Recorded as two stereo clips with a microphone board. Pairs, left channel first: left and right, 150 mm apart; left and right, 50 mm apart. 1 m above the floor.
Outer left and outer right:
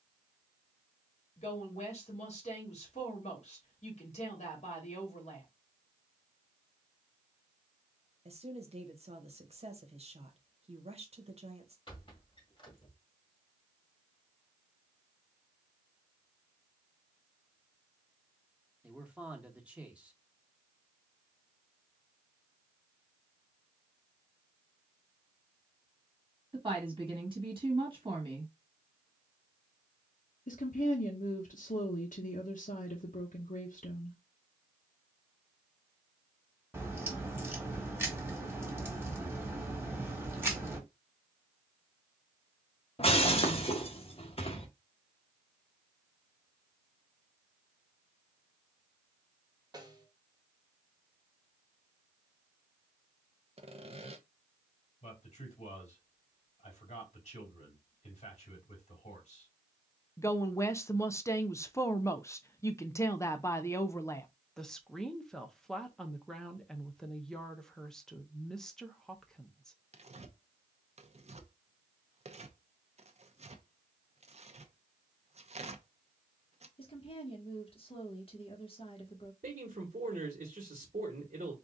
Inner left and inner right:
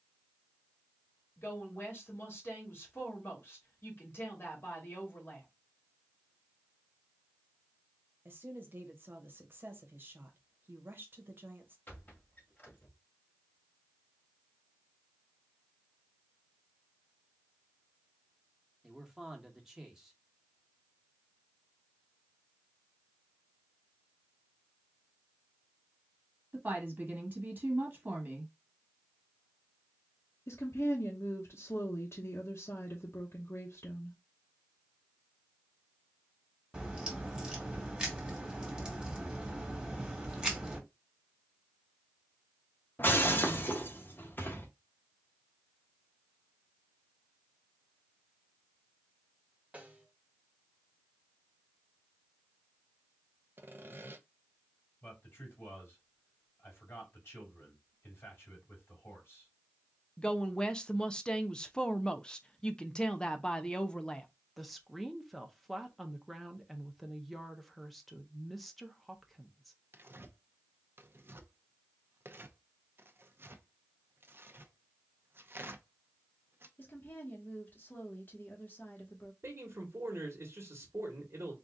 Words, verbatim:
Going west, the Mustang was foremost. You can tell that by the overlap. As soon as David saw the success of his shot, he rushed to the giant's... They were fond of the chase. The fight is beginning to be too much for me. His companion moved slowly to the other side of the broken gravestone. But the truth was, I forgot the children, infatuate with the horse. Going west, the Mustang was foremost. You can tell that by the overlap. The screen fell flat on the ground, and within a yard of her stood Mister Hopkins. His companion moved slowly to the other side of the brook. Taking from foreigners is just a sport, and it'll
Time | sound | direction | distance
1.4 | a woman speaking | 50° left (ahead or behind) | 2 m
8.2 | a woman speaking | 45° right (ahead or behind) | 1.1 m
11.9 | a squeak | 35° left (ahead or behind) | 1.9 m
18.8 | a man speaking | 10° right (ahead or behind) | 1.0 m
26.5 | a woman speaking | 35° right (ahead or behind) | 1.4 m
30.5 | a woman speaking | 60° left (ahead or behind) | 0.8 m
36.7 | a crack | 15° right (ahead or behind) | 1.4 m
43.0 | breaking glass | 40° left (ahead or behind) | 0.8 m
49.7 | a snare drum | 25° right (ahead or behind) | 1.0 m
53.6 | sawing | 45° right (ahead or behind) | 0.7 m
55.0 | a man speaking | 50° left (ahead or behind) | 2.5 m
60.2 | a woman speaking | 20° left (ahead or behind) | 0.5 m
64.6 | a woman speaking | 5° left (ahead or behind) | 0.7 m
69.9 | tearing paper | 45° right (ahead or behind) | 0.5 m
76.8 | a woman speaking | 40° left (ahead or behind) | 1.3 m
79.4 | a man speaking | 55° right (ahead or behind) | 1.3 m